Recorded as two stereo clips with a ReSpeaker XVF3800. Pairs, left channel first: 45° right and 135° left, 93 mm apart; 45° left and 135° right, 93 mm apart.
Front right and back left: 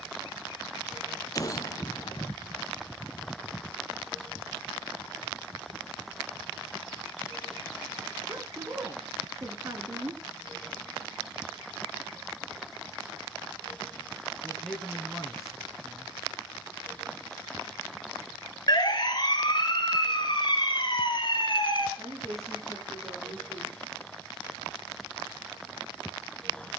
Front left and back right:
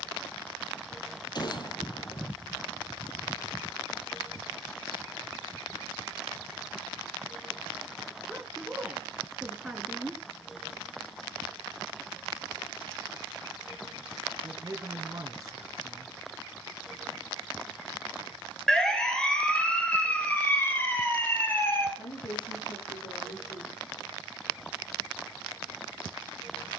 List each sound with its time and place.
1.4 s a gunshot: 5° left, 1.6 m
8.3 s a woman speaking: 150° left, 1.2 m
14.4 s a man speaking: 140° right, 1.8 m
18.7 s a siren: 40° right, 2.5 m; by 21.9 s 15° right, 4 m
22.0 s a woman speaking: 75° left, 8 m